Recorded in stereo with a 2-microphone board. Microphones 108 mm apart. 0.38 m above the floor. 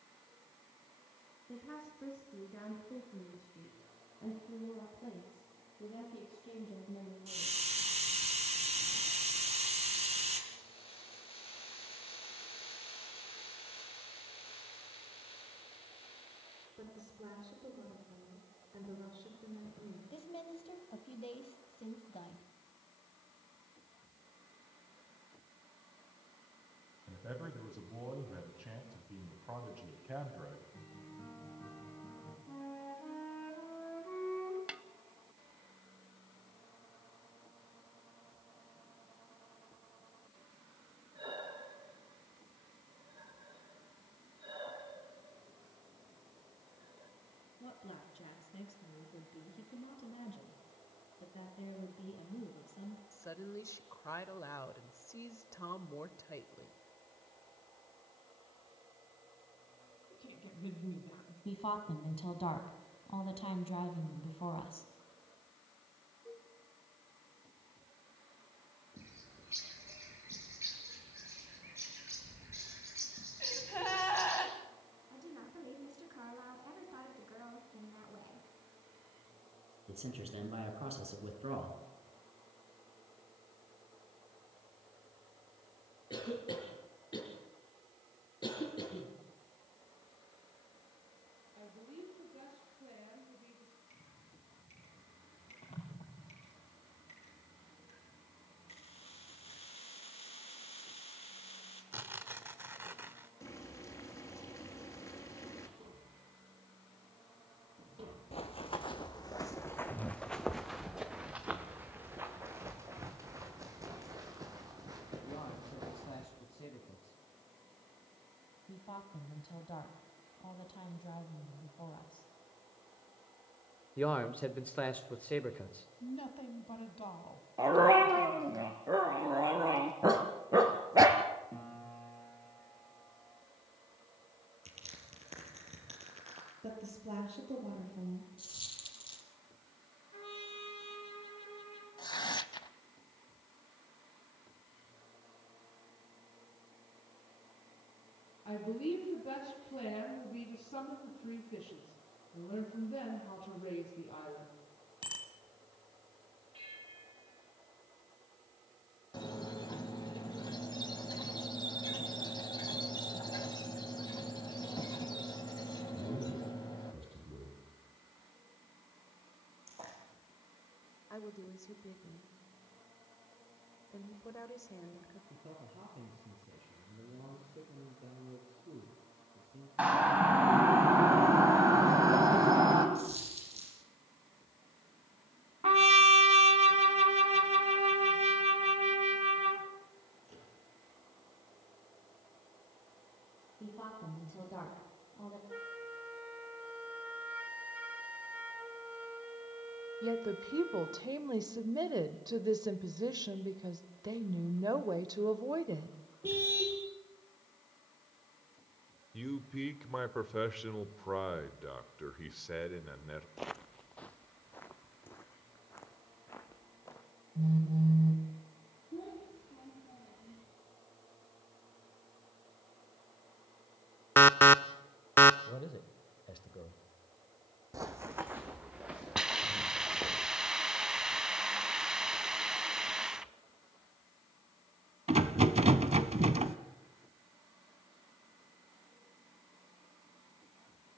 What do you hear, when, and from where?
1.5 s a woman speaking: 5° left (ahead or behind), 4 m; by 7.8 s 60° left (ahead or behind), 7.5 m
7.3 s a hiss: 75° right (ahead or behind), 3.5 m
10.5 s keys jangling: 60° left (ahead or behind), 5 m
16.8 s a woman speaking: 45° right (ahead or behind), 5.5 m
20.1 s a woman speaking: 60° left (ahead or behind), 2.5 m
27.1 s a man speaking: 20° right (ahead or behind), 3 m
30.7 s a guitar: 20° left (ahead or behind), 7.5 m
32.5 s a flute: 15° left (ahead or behind), 4 m
34.7 s a snare drum: 10° right (ahead or behind), 0.8 m
41.1 s breathing: 45° right (ahead or behind), 2.5 m
47.6 s a woman speaking: 80° left, 4.5 m
53.1 s a woman speaking: 25° left (ahead or behind), 1.1 m
60.1 s a woman speaking: 50° left (ahead or behind), 4.5 m
61.5 s a woman speaking: 60° left (ahead or behind), 2.5 m
66.2 s a cowbell: 5° left (ahead or behind), 6.5 m
69.0 s a bird: 25° right (ahead or behind), 5.5 m
73.4 s a gasp: 20° left (ahead or behind), 3.5 m
75.1 s a woman speaking: 35° right (ahead or behind), 4.5 m
79.9 s a man speaking: 75° right (ahead or behind), 4 m
86.1 s a cough: 45° left (ahead or behind), 7.5 m
91.5 s a woman speaking: 75° right (ahead or behind), 6.5 m
93.9 s dripping: 90° left, 7 m
98.7 s keys jangling: 70° left (ahead or behind), 3 m
101.9 s tearing paper: 20° right (ahead or behind), 1.1 m
103.4 s boiling: 30° left (ahead or behind), 3.5 m
105.8 s tapping: 65° right (ahead or behind), 8.5 m
108.3 s running footsteps: 65° left (ahead or behind), 1.7 m; by 116.2 s 35° right (ahead or behind), 6 m
115.2 s a man speaking: 60° left (ahead or behind), 2.5 m
118.7 s a woman speaking: 50° left (ahead or behind), 2.0 m
124.0 s a man speaking: 15° left (ahead or behind), 1.1 m
126.0 s a woman speaking: 65° left (ahead or behind), 2.5 m
127.6 s a dog barking: 35° right (ahead or behind), 2.5 m
131.5 s a piano: 15° left (ahead or behind), 5.5 m
134.7 s crushing: 80° right, 5 m
136.6 s a woman speaking: 85° right, 8 m
138.4 s a dropped coin: 50° left (ahead or behind), 2.5 m
140.1 s a trumpet: 70° left (ahead or behind), 6.5 m
142.0 s tearing paper: 45° left (ahead or behind), 0.8 m
148.4 s a woman speaking: 75° left (ahead or behind), 4.5 m
155.0 s a bicycle bell: 50° right (ahead or behind), 2 m
156.5 s a bell: 60° right (ahead or behind), 8.5 m
159.1 s a squeak: 40° left (ahead or behind), 1.9 m
165.9 s a man speaking: 55° right (ahead or behind), 8.5 m
169.7 s frying: 75° right (ahead or behind), 6 m
171.1 s a woman speaking: 30° left (ahead or behind), 1.7 m
175.3 s a man speaking: 70° right (ahead or behind), 6 m
179.8 s a siren: 15° right (ahead or behind), 4 m; by 182.8 s 40° right (ahead or behind), 3.5 m
182.9 s a dropped coin: 75° right (ahead or behind), 7 m
185.6 s a trumpet: 75° right (ahead or behind), 1.9 m
190.2 s a microwave: 85° right, 8 m
193.6 s a woman speaking: 20° left (ahead or behind), 9 m
195.5 s a flute: 15° right (ahead or behind), 1.0 m
200.0 s a woman speaking: 40° right (ahead or behind), 1.2 m
206.2 s a car horn: 20° right (ahead or behind), 3.5 m
209.1 s a man speaking: centre (ahead or behind), 1.0 m
213.4 s footsteps: centre (ahead or behind), 0.5 m; by 217.1 s 25° left (ahead or behind), 2.5 m
217.3 s a phone buzzing: 45° right (ahead or behind), 4.5 m
218.9 s a child speaking: 45° left (ahead or behind), 8 m
224.2 s an alarm: 20° left (ahead or behind), 0.5 m
225.5 s a man speaking: 45° left (ahead or behind), 1.4 m
227.7 s running footsteps: 30° right (ahead or behind), 1.4 m; by 230.2 s 5° right (ahead or behind), 5 m
229.2 s a hiss: 5° right (ahead or behind), 0.7 m
235.1 s a rattle: 85° right, 1.0 m